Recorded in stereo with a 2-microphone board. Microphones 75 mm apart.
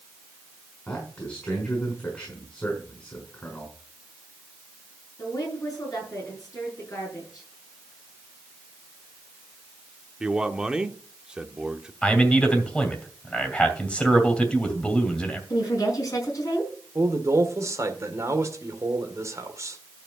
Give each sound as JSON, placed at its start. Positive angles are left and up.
{"t": 0.9, "sound": "a man speaking", "side_deg": 25, "distance_m": 5.0}
{"t": 5.2, "sound": "a woman speaking", "side_deg": 50, "distance_m": 6.0}
{"t": 10.2, "sound": "a man speaking", "side_deg": -10, "distance_m": 0.8}
{"t": 12.0, "sound": "a man speaking", "side_deg": 15, "distance_m": 2.5}
{"t": 15.5, "sound": "a woman speaking", "side_deg": 50, "distance_m": 4.5}
{"t": 16.9, "sound": "a man speaking", "side_deg": -45, "distance_m": 1.8}